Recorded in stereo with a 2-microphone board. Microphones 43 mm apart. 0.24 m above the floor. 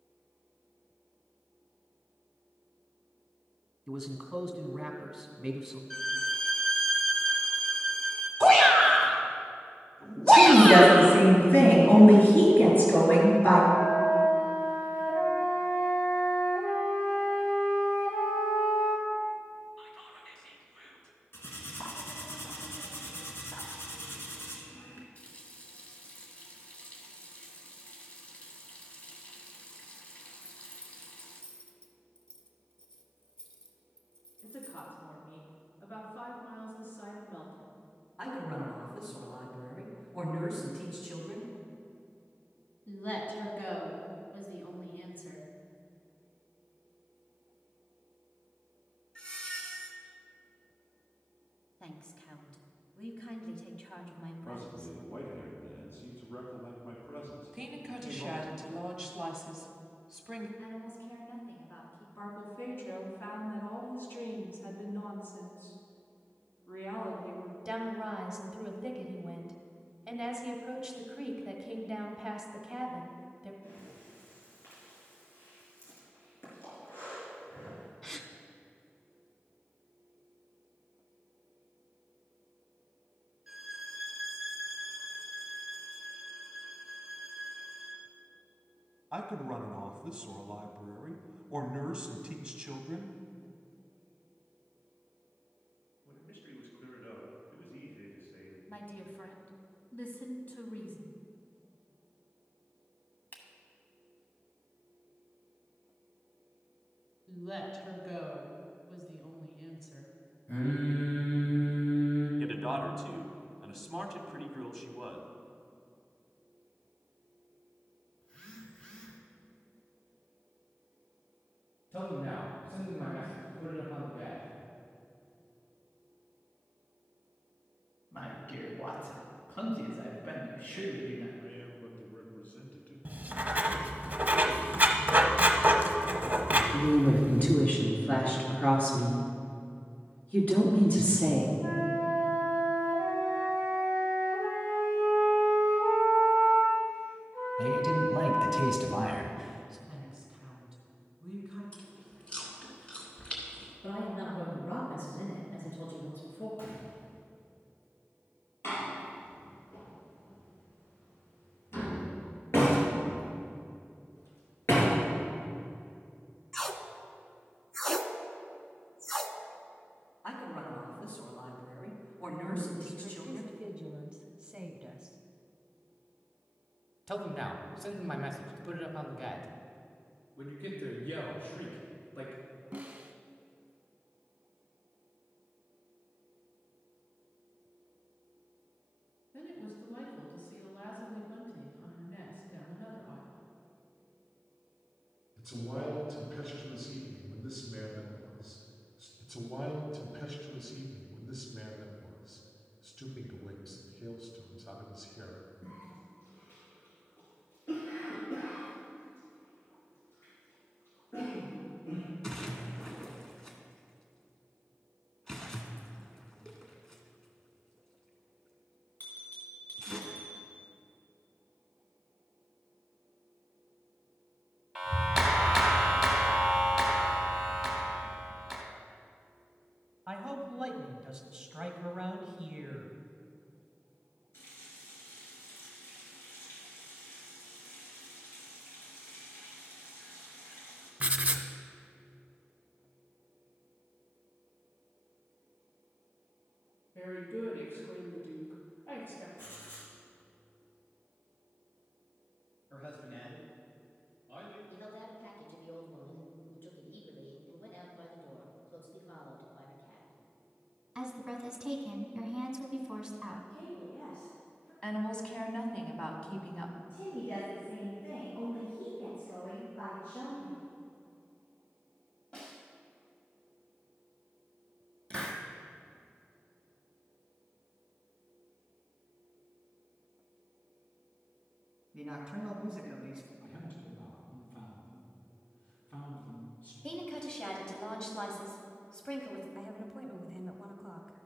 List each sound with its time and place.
3.9 s a man speaking: 10° right (ahead or behind), 1.6 m
5.9 s a violin: 15° left (ahead or behind), 0.9 m
8.4 s a shout: 10° left (ahead or behind), 1.3 m
10.3 s a woman speaking: 40° left (ahead or behind), 4 m
13.7 s a flute: 65° left (ahead or behind), 3 m
19.8 s whispering: 15° left (ahead or behind), 1.8 m
21.3 s cutlery clinking: 70° left (ahead or behind), 1.4 m
25.1 s a running tap: 30° left (ahead or behind), 1.2 m
30.4 s keys jangling: 20° left (ahead or behind), 1.2 m
34.4 s a woman speaking: 50° left (ahead or behind), 3 m
38.2 s a man speaking: 10° left (ahead or behind), 2 m
42.9 s a woman speaking: 45° left (ahead or behind), 2.0 m
49.1 s a squeak: 25° left (ahead or behind), 1.2 m
51.8 s a woman speaking: 20° left (ahead or behind), 1.1 m
54.4 s a man speaking: 60° left (ahead or behind), 1.9 m
57.5 s a woman speaking: centre (ahead or behind), 1.5 m
60.6 s a woman speaking: 60° left (ahead or behind), 2.5 m
62.1 s a woman speaking: 55° left (ahead or behind), 2.5 m
67.7 s a woman speaking: 15° right (ahead or behind), 1.2 m
73.6 s breathing: 70° left (ahead or behind), 4 m
78.0 s a gasp: 10° left (ahead or behind), 0.7 m
83.5 s a violin: 10° right (ahead or behind), 1.7 m
89.1 s a man speaking: 20° right (ahead or behind), 1.2 m
96.0 s a man speaking: 55° left (ahead or behind), 3 m
98.7 s a woman speaking: 40° left (ahead or behind), 1.2 m
103.3 s a finger snap: 45° left (ahead or behind), 1.1 m
107.3 s a woman speaking: 5° left (ahead or behind), 1.6 m
110.5 s singing: 45° left (ahead or behind), 3.5 m
112.4 s a man speaking: centre (ahead or behind), 1.1 m
118.2 s a phone buzzing: 20° left (ahead or behind), 1.4 m
121.9 s a man speaking: 50° left (ahead or behind), 3.5 m
128.1 s a man speaking: 45° left (ahead or behind), 2 m
131.4 s a man speaking: 35° left (ahead or behind), 2 m
133.1 s writing: 40° right (ahead or behind), 0.7 m
136.6 s a woman speaking: 35° left (ahead or behind), 3 m
141.6 s a flute: 75° left (ahead or behind), 4 m
147.6 s a man speaking: 5° right (ahead or behind), 1.4 m
149.9 s a woman speaking: 10° right (ahead or behind), 2.5 m
151.7 s chewing: 25° left (ahead or behind), 1.9 m
153.8 s a woman speaking: 70° left (ahead or behind), 4 m
156.6 s a gunshot: 60° left (ahead or behind), 2.5 m
158.6 s a door slam: 80° left, 3.5 m
162.5 s a door slam: 75° left (ahead or behind), 3 m
166.5 s tape being pulled: 10° left (ahead or behind), 0.6 m
170.2 s a man speaking: 30° left (ahead or behind), 2 m
172.4 s a woman speaking: 25° right (ahead or behind), 1.0 m
177.1 s a man speaking: 5° left (ahead or behind), 0.9 m
180.4 s a man speaking: 45° left (ahead or behind), 3.5 m
182.7 s a snare drum: 35° right (ahead or behind), 0.8 m
189.3 s a woman speaking: 55° left (ahead or behind), 3.5 m
195.4 s a man speaking: 5° left (ahead or behind), 2.5 m
199.2 s a man speaking: 5° left (ahead or behind), 1.1 m
205.6 s a cough: 70° left (ahead or behind), 4 m
212.2 s a splash: 10° left (ahead or behind), 1.3 m
219.0 s a bell: 50° left (ahead or behind), 2.5 m
224.8 s a clap: centre (ahead or behind), 1.4 m
230.1 s a man speaking: 15° right (ahead or behind), 1.3 m
234.3 s a running tap: 70° left (ahead or behind), 3 m
241.0 s writing: 35° right (ahead or behind), 0.6 m
246.9 s a woman speaking: 55° left (ahead or behind), 4 m
249.4 s writing: 65° left (ahead or behind), 4 m
252.7 s a man speaking: 35° left (ahead or behind), 3.5 m
254.7 s a woman speaking: 50° left (ahead or behind), 3 m
260.9 s a woman speaking: 10° right (ahead or behind), 1.5 m
263.5 s a woman speaking: 45° left (ahead or behind), 3 m
264.8 s a woman speaking: 20° left (ahead or behind), 1.4 m
266.9 s a woman speaking: 70° left (ahead or behind), 4 m
272.3 s a snare drum: 25° left (ahead or behind), 1.6 m
275.1 s a hiss: 25° left (ahead or behind), 1.3 m
281.9 s a man speaking: 5° right (ahead or behind), 2 m
283.4 s a man speaking: 45° left (ahead or behind), 2.5 m
286.8 s a woman speaking: 20° left (ahead or behind), 1.2 m
289.6 s a woman speaking: 10° right (ahead or behind), 1.0 m